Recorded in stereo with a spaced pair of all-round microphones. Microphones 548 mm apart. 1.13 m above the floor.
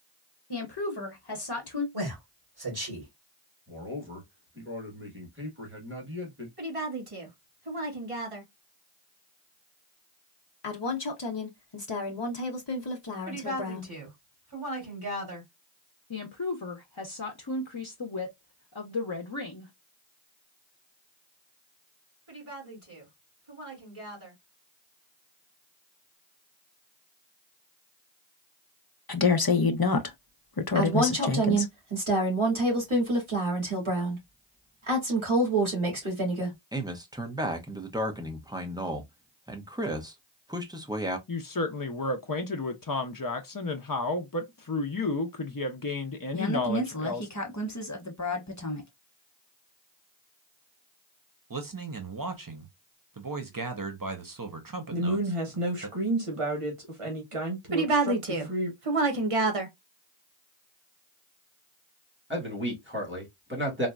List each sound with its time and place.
0.5 s a woman speaking: 45° left (ahead or behind), 1.0 m
1.9 s a man speaking: 45° right (ahead or behind), 2.5 m
3.7 s a man speaking: 20° right (ahead or behind), 1.4 m
6.6 s a woman speaking: 70° right (ahead or behind), 1.7 m
10.6 s a woman speaking: 50° left (ahead or behind), 0.7 m
13.2 s a woman speaking: 40° right (ahead or behind), 3 m
16.1 s a woman speaking: 45° left (ahead or behind), 0.6 m
22.3 s a woman speaking: 65° right (ahead or behind), 2.5 m
29.1 s a woman speaking: 40° left (ahead or behind), 0.6 m
30.8 s a woman speaking: 60° right (ahead or behind), 1.9 m
36.7 s a man speaking: 5° right (ahead or behind), 0.7 m
41.3 s a woman speaking: 40° left (ahead or behind), 0.5 m
46.3 s a woman speaking: 30° left (ahead or behind), 1.1 m
51.5 s a man speaking: 40° right (ahead or behind), 0.7 m
54.9 s a woman speaking: 70° right (ahead or behind), 1.3 m
57.7 s a woman speaking: 75° right (ahead or behind), 0.9 m
62.3 s a man speaking: 20° right (ahead or behind), 1.7 m